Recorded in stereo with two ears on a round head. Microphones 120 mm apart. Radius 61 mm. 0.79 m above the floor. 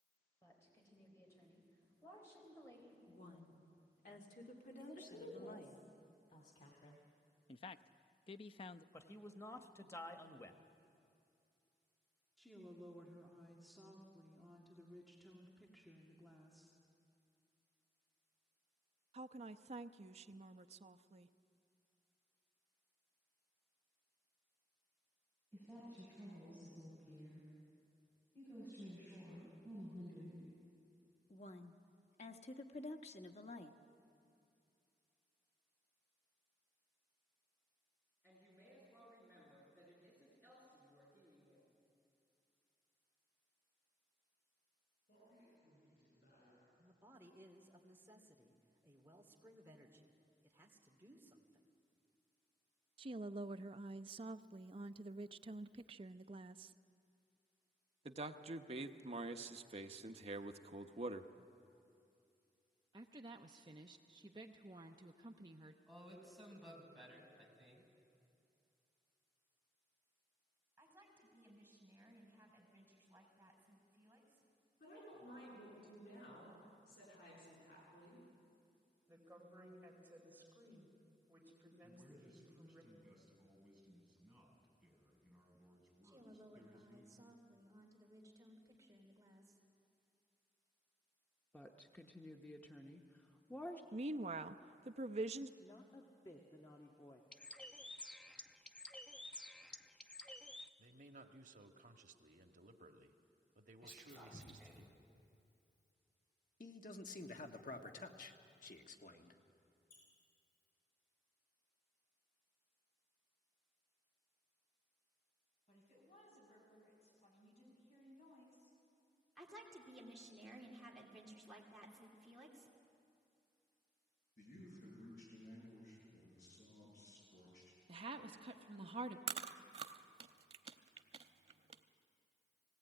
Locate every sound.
0.4 s a woman speaking: 20° left (ahead or behind), 4.5 m
3.1 s a woman speaking: 60° left (ahead or behind), 2.5 m
4.8 s a woman speaking: 55° left (ahead or behind), 1.9 m
7.5 s a man speaking: 40° left (ahead or behind), 0.5 m
8.9 s a man speaking: 20° left (ahead or behind), 1.1 m
12.4 s a woman speaking: centre (ahead or behind), 1.9 m
19.1 s a woman speaking: 50° right (ahead or behind), 0.6 m
25.5 s a woman speaking: 10° left (ahead or behind), 6.5 m
31.3 s a woman speaking: 50° left (ahead or behind), 1.2 m
38.2 s a woman speaking: 10° left (ahead or behind), 9.5 m
45.1 s a man speaking: 85° left, 10 m
46.8 s a man speaking: 15° right (ahead or behind), 2.5 m
53.0 s a woman speaking: 40° right (ahead or behind), 0.5 m
58.0 s a man speaking: 45° right (ahead or behind), 0.9 m
62.9 s a woman speaking: 30° right (ahead or behind), 0.7 m
65.9 s a man speaking: centre (ahead or behind), 4.5 m
70.8 s a woman speaking: 10° right (ahead or behind), 5.5 m
74.8 s a woman speaking: 80° left, 10 m
79.1 s a woman speaking: 15° right (ahead or behind), 4.5 m
81.8 s a man speaking: 5° right (ahead or behind), 7.5 m
86.0 s a woman speaking: 25° right (ahead or behind), 3 m
91.5 s a woman speaking: 15° left (ahead or behind), 1.0 m
93.9 s a woman speaking: 50° right (ahead or behind), 0.6 m
95.6 s a woman speaking: 25° left (ahead or behind), 1.3 m
97.3 s a bird: 5° left (ahead or behind), 0.5 m
100.8 s a man speaking: 65° right (ahead or behind), 1.2 m
103.8 s whispering: 5° left (ahead or behind), 4 m
106.6 s a man speaking: 60° left (ahead or behind), 1.4 m
109.9 s a squeak: 55° left (ahead or behind), 8 m
115.7 s a woman speaking: 50° left (ahead or behind), 6.5 m
119.4 s a woman speaking: 5° right (ahead or behind), 2.5 m
124.4 s a man speaking: 60° left (ahead or behind), 9.5 m
127.9 s a woman speaking: 45° right (ahead or behind), 1.1 m
129.3 s chewing: 45° right (ahead or behind), 0.8 m